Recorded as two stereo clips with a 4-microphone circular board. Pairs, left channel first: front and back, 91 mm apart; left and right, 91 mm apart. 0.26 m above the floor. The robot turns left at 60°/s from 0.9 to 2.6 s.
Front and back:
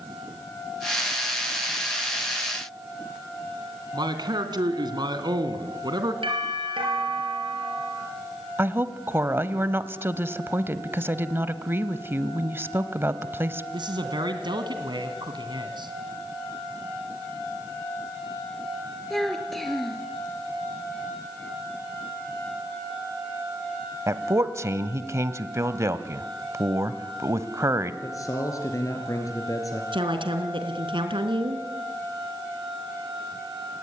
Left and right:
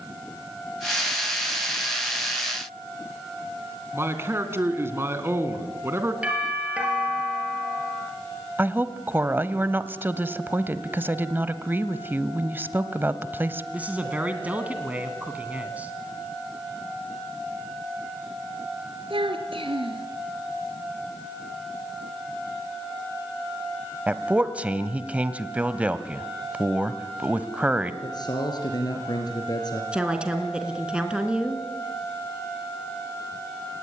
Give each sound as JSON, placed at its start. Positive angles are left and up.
{"t": 3.9, "sound": "a man speaking", "azimuth_deg": -150, "distance_m": 3.0}
{"t": 6.2, "sound": "a doorbell", "azimuth_deg": -165, "distance_m": 5.5}
{"t": 8.6, "sound": "a woman speaking", "azimuth_deg": -135, "distance_m": 1.1}
{"t": 13.7, "sound": "a man speaking", "azimuth_deg": -160, "distance_m": 2.5}
{"t": 19.1, "sound": "a child speaking", "azimuth_deg": -85, "distance_m": 3.5}
{"t": 24.1, "sound": "a man speaking", "azimuth_deg": -155, "distance_m": 1.2}
{"t": 28.0, "sound": "a man speaking", "azimuth_deg": 50, "distance_m": 4.0}
{"t": 29.9, "sound": "a woman speaking", "azimuth_deg": -170, "distance_m": 3.5}